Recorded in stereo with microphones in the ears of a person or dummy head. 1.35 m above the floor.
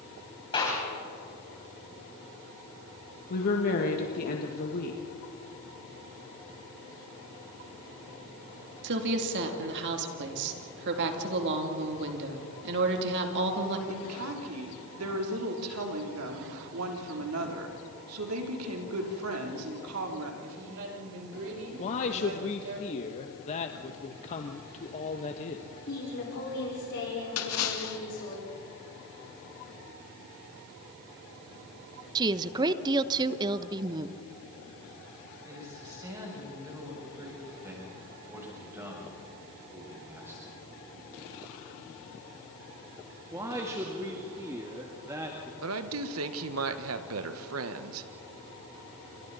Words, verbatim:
We were married at the end of the week. Sylvia sat in the house place, her back to the long blue window, in order to have all the light. In khakis, there is little telling them one from another, so they became good friends and comrades. Why should we fear that which will come to all that is? Even Napoleon's day and Napoleon's sword. She is a great deal too ill to be moved. It is to stand in the middle of a great thing, what is done will be past. Why should we fear that? But I do think he might have better friends.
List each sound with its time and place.
0.5 s a clap: 30° left (ahead or behind), 6.5 m
3.3 s a woman speaking: 45° left (ahead or behind), 1.7 m
8.8 s a woman speaking: 60° right (ahead or behind), 3 m
13.9 s a woman speaking: 80° right, 3.5 m
20.4 s a woman speaking: 70° right (ahead or behind), 5.5 m
21.8 s a man speaking: 35° left (ahead or behind), 1.1 m
25.9 s a woman speaking: 60° left (ahead or behind), 5 m
27.4 s a splash: 85° left, 2 m
32.1 s a woman speaking: 25° right (ahead or behind), 0.9 m
35.4 s a woman speaking: 15° right (ahead or behind), 6.5 m
37.6 s a man speaking: 10° right (ahead or behind), 6.5 m
43.3 s a man speaking: 15° right (ahead or behind), 1.8 m
45.6 s a woman speaking: 75° right (ahead or behind), 1.3 m